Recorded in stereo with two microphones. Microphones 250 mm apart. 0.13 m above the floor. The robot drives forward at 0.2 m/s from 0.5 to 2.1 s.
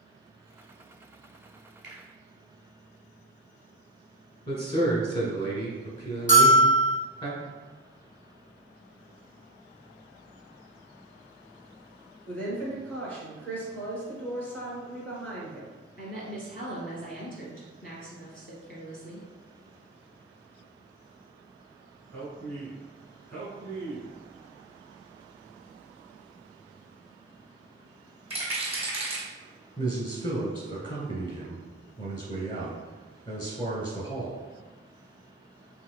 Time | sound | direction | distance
1.8 | a finger snap | 45° right (ahead or behind) | 1.8 m
4.5 | a man speaking | 20° left (ahead or behind) | 1.1 m
6.3 | a bell | 30° left (ahead or behind) | 1.9 m
12.3 | a woman speaking | 5° left (ahead or behind) | 1.2 m
16.0 | a woman speaking | 35° left (ahead or behind) | 1.6 m
22.1 | a man speaking | 10° left (ahead or behind) | 1.2 m
28.3 | a rattle | 25° right (ahead or behind) | 1.2 m
29.8 | a man speaking | 20° left (ahead or behind) | 1.1 m